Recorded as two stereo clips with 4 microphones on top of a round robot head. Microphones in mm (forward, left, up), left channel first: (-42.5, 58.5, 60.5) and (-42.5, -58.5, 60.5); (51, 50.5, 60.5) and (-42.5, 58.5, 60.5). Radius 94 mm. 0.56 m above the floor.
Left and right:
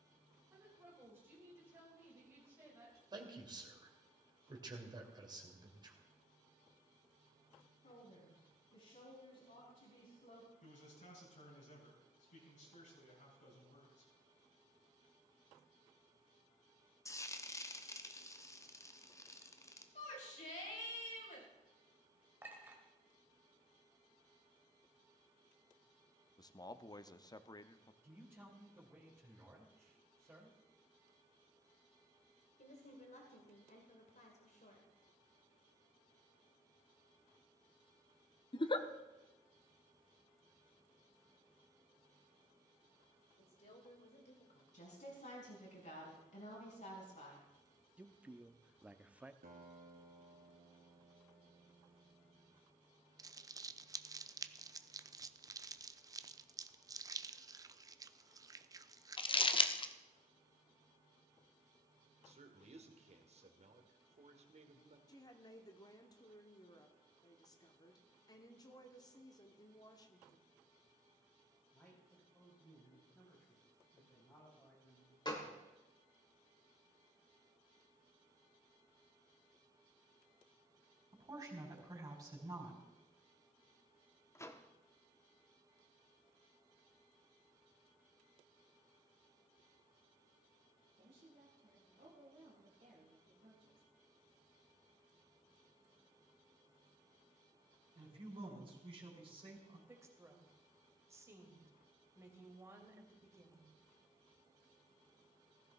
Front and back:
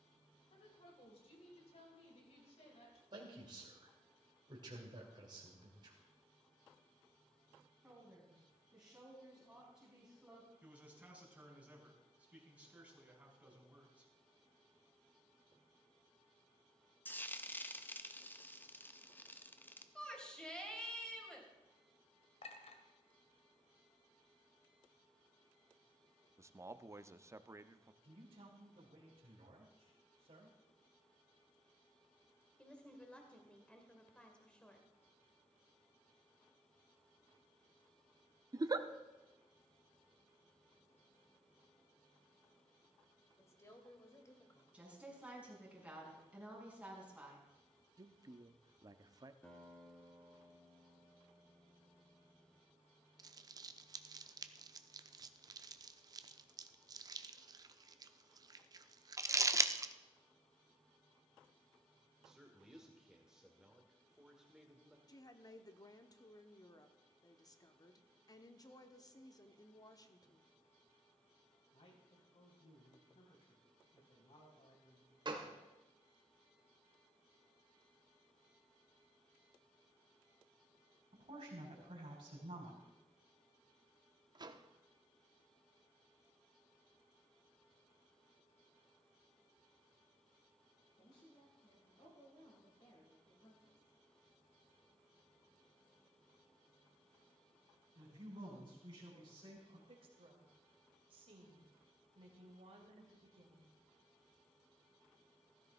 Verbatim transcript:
Under Ruggles, you need to tell me that you'd say that. Thank you, sir, returned that reticent individual. Shoulders. The shoulders ought to be sloped. He was as taciturn as ever, speaking scarcely a half dozen words. For shame! The small boys are separated from... Do you tell me the way to Norwich, sir? He listened reluctantly, and her replies were short. Just stay scientific about it, and I'll be satisfied. You feel like a fight. Certainly is a kiss, said Malik, for it's made of metal. She had made the grand tour in Europe, they discovered, and enjoyed a season in Washington. Light exposed room temperature with a modified room. A portion of it perhaps had not. Then she left him overwhelmed with Barry's reproaches. In a few moments we shall be safe on fixed throne. Scene, making one at the beginning.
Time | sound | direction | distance
0.5 | a woman speaking | 15° right | 3.5 m
3.1 | a man speaking | 140° right | 2.5 m
7.8 | a woman speaking | 95° left | 4 m
10.6 | a man speaking | 100° left | 5.5 m
17.1 | frying | 50° left | 1.0 m
19.9 | a shout | 75° left | 4 m
22.4 | a clink | 15° right | 1.5 m
26.4 | a man speaking | 130° left | 0.8 m
28.0 | a man speaking | 160° right | 3.5 m
32.6 | a woman speaking | 75° left | 2 m
38.5 | a giggle | 130° left | 0.9 m
43.4 | a woman speaking | 55° left | 2.5 m
44.7 | a woman speaking | 100° left | 6 m
48.0 | a man speaking | 165° right | 0.8 m
49.4 | a guitar | 80° right | 2.5 m
53.2 | crumpling | 145° right | 0.7 m
59.2 | crumpling | 125° left | 0.9 m
62.2 | a man speaking | 100° right | 2 m
65.1 | a woman speaking | 35° left | 1.4 m
71.7 | a man speaking | 10° left | 4.5 m
75.2 | a gunshot | 140° left | 2.5 m
81.1 | a woman speaking | 150° right | 4.5 m
84.3 | a microwave | 150° left | 1.0 m
91.0 | a woman speaking | 50° right | 4 m
98.0 | a man speaking | 135° right | 4 m
99.9 | a woman speaking | 155° right | 3 m